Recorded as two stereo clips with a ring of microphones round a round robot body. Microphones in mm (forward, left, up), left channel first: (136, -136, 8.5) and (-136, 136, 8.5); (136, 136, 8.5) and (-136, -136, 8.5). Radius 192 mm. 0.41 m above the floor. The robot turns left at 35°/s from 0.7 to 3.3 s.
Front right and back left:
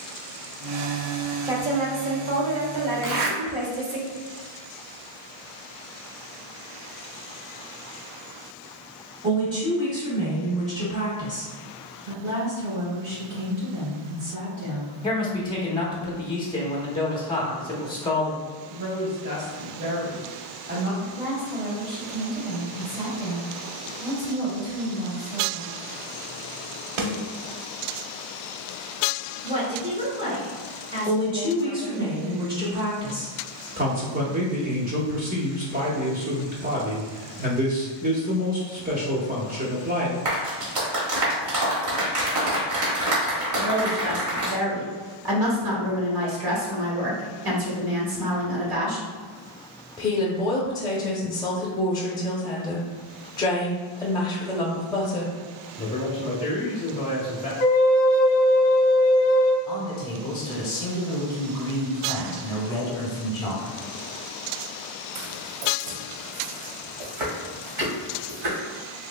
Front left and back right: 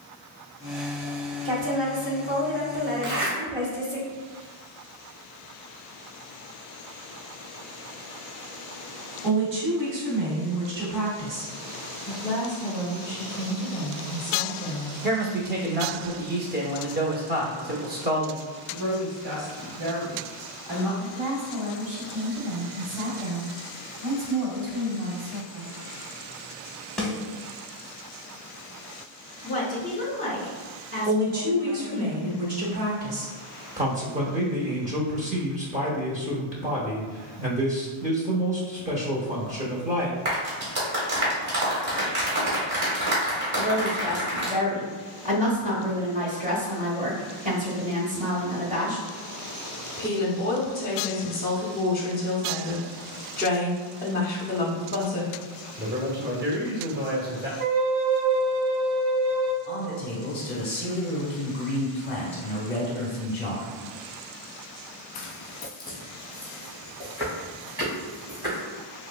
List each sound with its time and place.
1.4 s a woman speaking: 145° right, 1.2 m; by 4.0 s 150° left, 1.2 m
3.0 s a zipper: 165° left, 0.7 m; by 3.4 s 160° left, 0.7 m
9.2 s a woman speaking: 150° right, 1.5 m
12.1 s a woman speaking: 120° left, 1.7 m
15.0 s a man speaking: 110° right, 0.8 m
18.7 s a woman speaking: straight behind, 1.7 m
21.0 s a woman speaking: 135° right, 1.3 m
27.0 s a snare drum: 135° left, 0.7 m
29.4 s a woman speaking: 85° left, 1.2 m
31.1 s a woman speaking: 155° right, 1.3 m
33.8 s a man speaking: 175° left, 0.8 m
40.2 s a clap: 175° left, 1.5 m
43.6 s a woman speaking: 155° left, 1.5 m
50.0 s a woman speaking: 25° left, 0.8 m
55.8 s a man speaking: 105° right, 1.0 m
57.6 s a flute: 95° right, 1.1 m
59.6 s a man speaking: 20° left, 1.0 m
65.2 s footsteps: 95° left, 0.7 m; by 68.6 s 145° left, 2.5 m